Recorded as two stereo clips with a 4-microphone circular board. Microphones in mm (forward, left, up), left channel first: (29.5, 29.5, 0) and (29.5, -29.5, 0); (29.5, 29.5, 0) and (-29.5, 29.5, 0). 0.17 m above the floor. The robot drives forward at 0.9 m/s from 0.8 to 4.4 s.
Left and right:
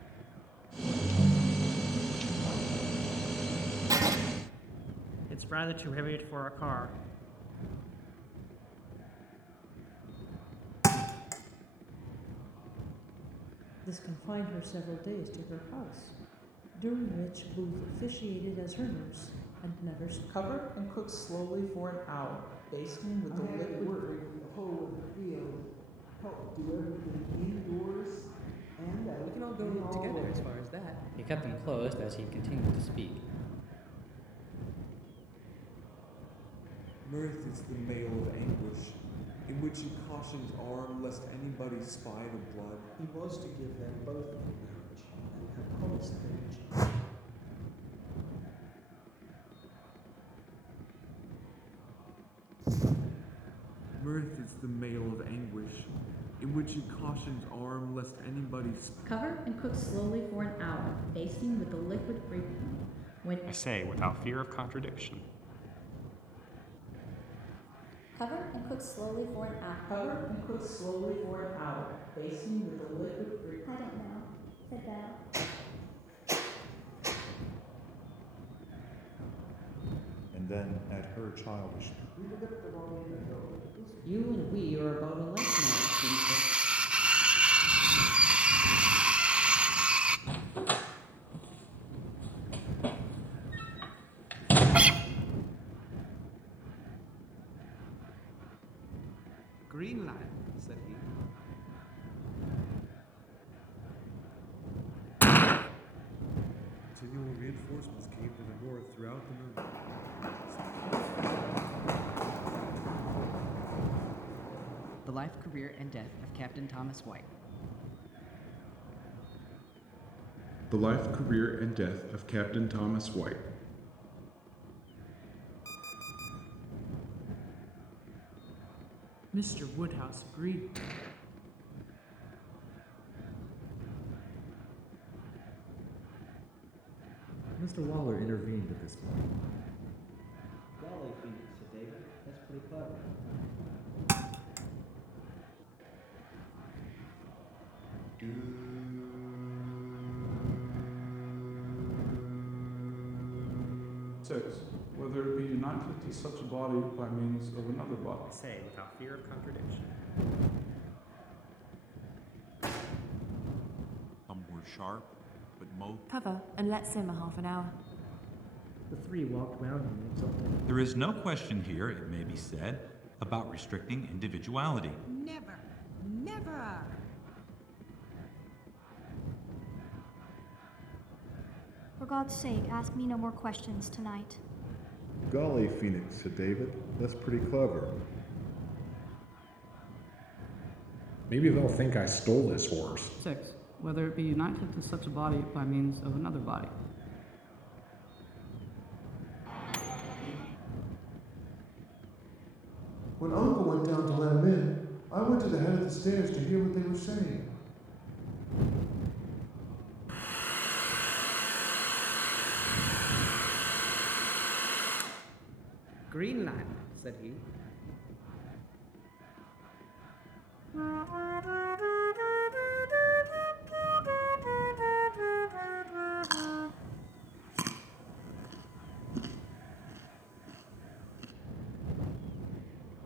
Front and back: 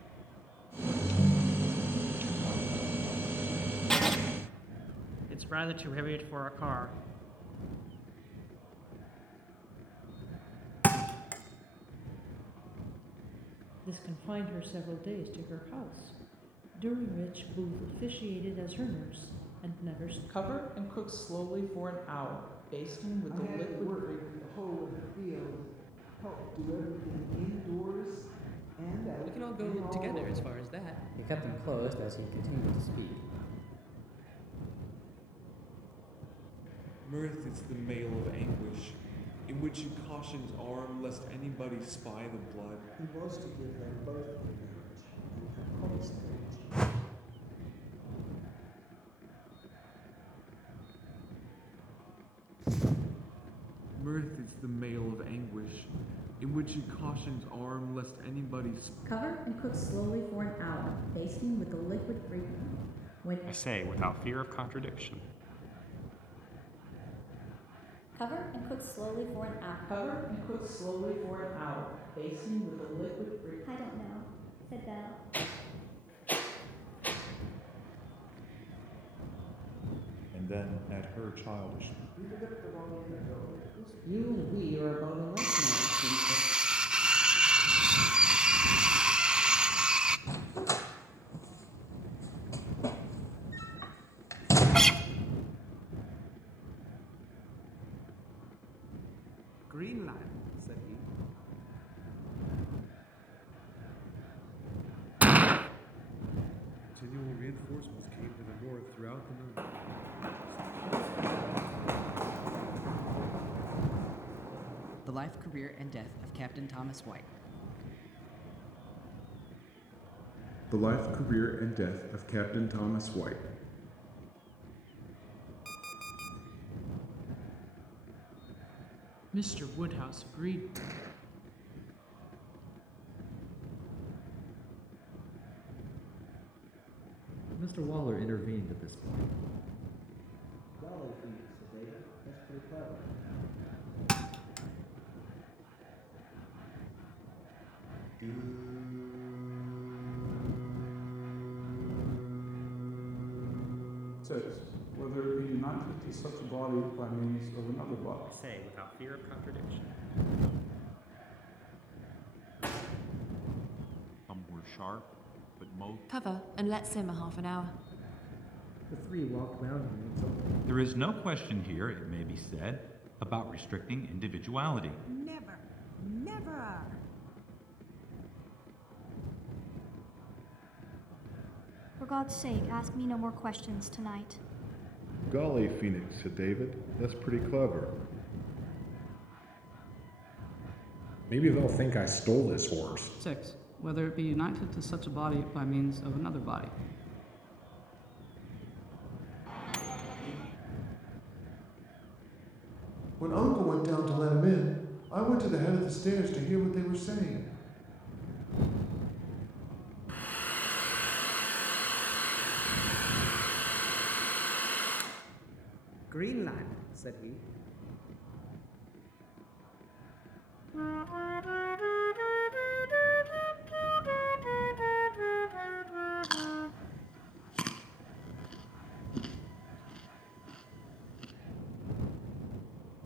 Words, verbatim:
It's rather too heavy for a car. This confined her several days to her house, during which Booth officiated as her nurse and never spoke. Cover and cook slowly for an hour, basting with I the liquid. Work in the hoe in the field, help do everything indoors and out. We can all go together as far as that. He kept them closed as he continued to speak. Mirth is the male of anguish, in which he cautioned his arm lest anybody spy the blood. He was to give them both in marriage, and had promised marriage. Mirth is the male of anguish, in which he cautioned his arm lest anybody spy. Cover and cook slowly for an hour, basting with the liquid frequently. When I say without fear of contradiction. Cover and cook slowly for an hour. Cover and cook slowly for an hour, basting with the liquid frequently. I don't know, said Belle. And then, at her childish, you and we are about a life Greenland, said he. Continual reinforcements came to the north throughout the moon. The life, career, and death of Captain Thomas White. The life, career, and death of Captain Thomas White. Mister Woodhouse agreed. Mister Waller intervened at this point. Golly, Phoenix, said David. That's pretty clever. Six. Whether it be united to such a body by means of another body. Say, without fear of contradiction. Some were sharp, but most... Cover, and let simmer half an hour. The three walked round him until... There is no question here, it may be said, about restricting individuality. Never, never! For God's sake, ask me no more questions tonight. Golly, Phoenix, said David. That's pretty clever. Maybe they'll think I stole this horse. Six. Whether it be united to such a body by means of another body. When Uncle went down to let him in, I went to the head of the stairs to hear what they were saying. Greenland, said he.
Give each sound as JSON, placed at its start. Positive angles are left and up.
{"t": 1.0, "sound": "a ringtone", "azimuth_deg": 30, "distance_m": 1.1}
{"t": 3.9, "sound": "writing", "azimuth_deg": -80, "distance_m": 1.9}
{"t": 5.3, "sound": "a man speaking", "azimuth_deg": 125, "distance_m": 1.4}
{"t": 10.8, "sound": "a thud", "azimuth_deg": 60, "distance_m": 1.9}
{"t": 13.8, "sound": "a woman speaking", "azimuth_deg": 120, "distance_m": 4.0}
{"t": 20.3, "sound": "a woman speaking", "azimuth_deg": 70, "distance_m": 5.5}
{"t": 23.3, "sound": "a woman speaking", "azimuth_deg": 105, "distance_m": 5.0}
{"t": 29.2, "sound": "a man speaking", "azimuth_deg": -85, "distance_m": 3.0}
{"t": 31.2, "sound": "a man speaking", "azimuth_deg": -175, "distance_m": 3.5}
{"t": 37.0, "sound": "a man speaking", "azimuth_deg": 100, "distance_m": 4.0}
{"t": 43.0, "sound": "a man speaking", "azimuth_deg": 175, "distance_m": 7.0}
{"t": 46.7, "sound": "a whoosh", "azimuth_deg": 75, "distance_m": 2.5}
{"t": 52.6, "sound": "a thud", "azimuth_deg": -100, "distance_m": 2.5}
{"t": 54.0, "sound": "a man speaking", "azimuth_deg": 125, "distance_m": 1.6}
{"t": 59.0, "sound": "a woman speaking", "azimuth_deg": 20, "distance_m": 2.5}
{"t": 63.5, "sound": "a man speaking", "azimuth_deg": 40, "distance_m": 1.1}
{"t": 68.2, "sound": "a woman speaking", "azimuth_deg": 55, "distance_m": 5.0}
{"t": 69.8, "sound": "a woman speaking", "azimuth_deg": 110, "distance_m": 8.5}
{"t": 73.6, "sound": "a woman speaking", "azimuth_deg": 95, "distance_m": 5.0}
{"t": 75.3, "sound": "a whoosh", "azimuth_deg": -60, "distance_m": 3.0}
{"t": 80.3, "sound": "a man speaking", "azimuth_deg": 125, "distance_m": 3.5}
{"t": 82.2, "sound": "a man speaking", "azimuth_deg": 80, "distance_m": 8.5}
{"t": 84.0, "sound": "a woman speaking", "azimuth_deg": 170, "distance_m": 5.0}
{"t": 85.4, "sound": "cutlery clinking", "azimuth_deg": -130, "distance_m": 0.6}
{"t": 90.3, "sound": "a dog barking", "azimuth_deg": 30, "distance_m": 1.7}
{"t": 94.7, "sound": "a guitar", "azimuth_deg": -70, "distance_m": 0.9}
{"t": 99.7, "sound": "a man speaking", "azimuth_deg": -160, "distance_m": 1.9}
{"t": 105.2, "sound": "a gunshot", "azimuth_deg": 125, "distance_m": 0.6}
{"t": 106.8, "sound": "a man speaking", "azimuth_deg": 55, "distance_m": 3.0}
{"t": 109.6, "sound": "running footsteps", "azimuth_deg": 125, "distance_m": 1.0}
{"t": 115.1, "sound": "a man speaking", "azimuth_deg": 95, "distance_m": 1.0}
{"t": 120.7, "sound": "a man speaking", "azimuth_deg": -15, "distance_m": 2.0}
{"t": 125.7, "sound": "an alarm clock", "azimuth_deg": 85, "distance_m": 2.0}
{"t": 129.3, "sound": "a woman speaking", "azimuth_deg": -110, "distance_m": 1.6}
{"t": 130.8, "sound": "a gunshot", "azimuth_deg": 160, "distance_m": 1.6}
{"t": 137.6, "sound": "a man speaking", "azimuth_deg": 60, "distance_m": 2.0}
{"t": 140.8, "sound": "a man speaking", "azimuth_deg": 10, "distance_m": 5.5}
{"t": 144.1, "sound": "a thud", "azimuth_deg": -70, "distance_m": 0.5}
{"t": 148.2, "sound": "singing", "azimuth_deg": -160, "distance_m": 7.5}
{"t": 154.2, "sound": "a man speaking", "azimuth_deg": 0, "distance_m": 8.5}
{"t": 158.2, "sound": "a man speaking", "azimuth_deg": 125, "distance_m": 2.5}
{"t": 162.6, "sound": "a gunshot", "azimuth_deg": 60, "distance_m": 9.0}
{"t": 164.3, "sound": "a man speaking", "azimuth_deg": -10, "distance_m": 1.1}
{"t": 166.1, "sound": "a woman speaking", "azimuth_deg": -85, "distance_m": 1.3}
{"t": 168.9, "sound": "a man speaking", "azimuth_deg": 15, "distance_m": 2.0}
{"t": 170.7, "sound": "a man speaking", "azimuth_deg": -170, "distance_m": 1.6}
{"t": 175.1, "sound": "a woman speaking", "azimuth_deg": 175, "distance_m": 1.6}
{"t": 182.0, "sound": "a woman speaking", "azimuth_deg": 130, "distance_m": 1.1}
{"t": 185.3, "sound": "a man speaking", "azimuth_deg": 120, "distance_m": 2.5}
{"t": 191.3, "sound": "a man speaking", "azimuth_deg": 45, "distance_m": 3.5}
{"t": 193.2, "sound": "a man speaking", "azimuth_deg": -75, "distance_m": 1.3}
{"t": 199.5, "sound": "a microwave", "azimuth_deg": 50, "distance_m": 0.9}
{"t": 203.2, "sound": "a man speaking", "azimuth_deg": 85, "distance_m": 9.5}
{"t": 210.1, "sound": "a hair dryer", "azimuth_deg": 50, "distance_m": 1.9}
{"t": 216.1, "sound": "a man speaking", "azimuth_deg": -30, "distance_m": 2.5}
{"t": 220.7, "sound": "a flute", "azimuth_deg": -65, "distance_m": 0.6}
{"t": 226.2, "sound": "chewing", "azimuth_deg": -70, "distance_m": 1.3}